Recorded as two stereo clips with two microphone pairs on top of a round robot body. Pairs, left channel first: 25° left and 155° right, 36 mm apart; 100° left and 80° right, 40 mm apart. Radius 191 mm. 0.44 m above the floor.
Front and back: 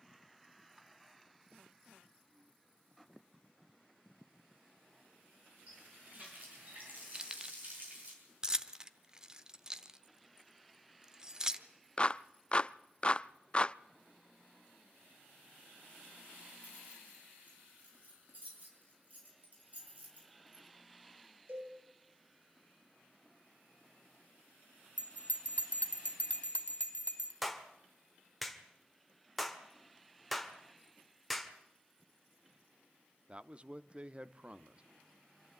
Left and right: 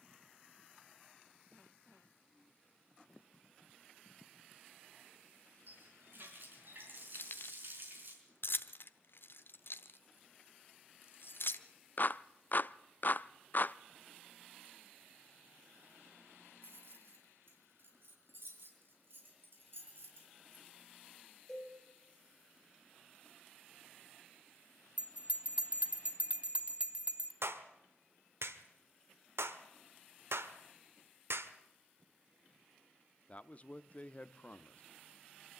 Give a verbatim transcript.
That was what they had promised.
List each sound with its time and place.
5.7 s a running tap: 115° right, 6 m
7.2 s keys jangling: 130° left, 1.0 m
12.0 s a clap: 80° left, 0.6 m
16.6 s keys jangling: 110° right, 6 m
21.5 s a cowbell: 175° left, 9.5 m
25.0 s a bell: 30° right, 2 m
27.4 s a clap: 70° right, 1.5 m
33.3 s a man speaking: 155° left, 1.0 m